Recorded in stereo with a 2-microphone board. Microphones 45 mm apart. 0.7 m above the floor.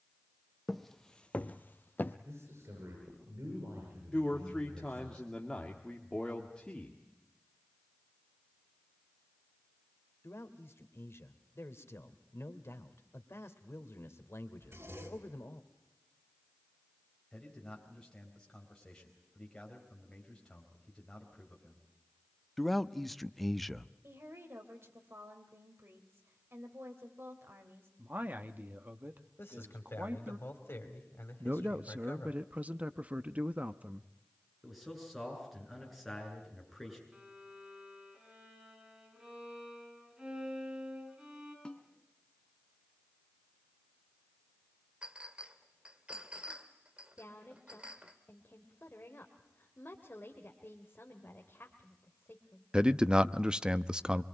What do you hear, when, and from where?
0.7 s footsteps: centre (ahead or behind), 1.3 m; by 2.1 s 45° left (ahead or behind), 1.3 m
2.2 s a man speaking: 85° right, 9.5 m
4.1 s a man speaking: 20° left (ahead or behind), 2.0 m
10.2 s a man speaking: 80° left, 2.5 m
14.6 s a zipper: 75° right (ahead or behind), 4 m
17.3 s a man speaking: 15° left (ahead or behind), 4.5 m
22.6 s a man speaking: 5° left (ahead or behind), 0.6 m
24.0 s a woman speaking: 75° right (ahead or behind), 2.5 m
28.0 s a man speaking: 40° right (ahead or behind), 1.2 m
29.4 s a man speaking: 65° left (ahead or behind), 3.5 m
31.4 s a man speaking: 30° right (ahead or behind), 0.7 m
34.6 s a man speaking: centre (ahead or behind), 8 m
37.1 s a violin: 20° right (ahead or behind), 4.5 m
41.6 s a snare drum: 20° left (ahead or behind), 2 m
45.0 s a clink: 25° right (ahead or behind), 2 m
47.2 s a woman speaking: 50° left (ahead or behind), 2.5 m
52.7 s a man speaking: 20° right (ahead or behind), 0.6 m